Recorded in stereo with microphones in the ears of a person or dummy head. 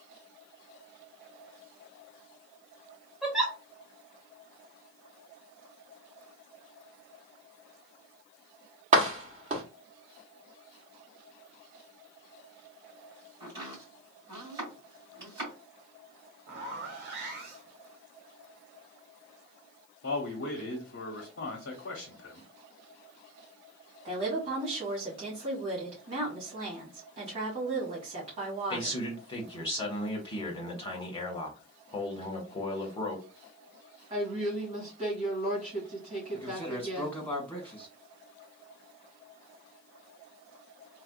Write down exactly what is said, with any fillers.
While we waited for a response, I questioned them. They live upon the shores of densely wooded, mountainous lands, and travel little except by water. A suited figure suddenly appeared in the tiny airlock, holding a coil of rope. I really must beg your lordship to take it back again. Consider it broke up our breakfast.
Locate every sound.
3.2 s a giggle: centre (ahead or behind), 0.9 m
8.9 s a door slam: 45° right (ahead or behind), 0.8 m
13.4 s chopping: 25° right (ahead or behind), 2.5 m
16.5 s a zipper: 55° right (ahead or behind), 1.2 m
20.0 s a man speaking: 75° left (ahead or behind), 0.9 m
24.1 s a woman speaking: 40° right (ahead or behind), 2 m
28.7 s a man speaking: 30° left (ahead or behind), 1.2 m
34.1 s a woman speaking: 35° right (ahead or behind), 3 m
36.3 s a man speaking: 10° left (ahead or behind), 1.7 m